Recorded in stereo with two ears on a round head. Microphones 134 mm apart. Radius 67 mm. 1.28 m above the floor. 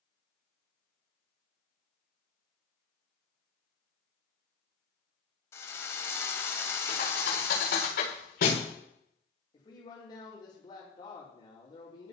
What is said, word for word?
If we run down this black dog now, there will be new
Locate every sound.
5.5 s a drill: 20° left (ahead or behind), 3 m
6.9 s a thud: 70° left (ahead or behind), 10 m
9.5 s a man speaking: 35° left (ahead or behind), 4.5 m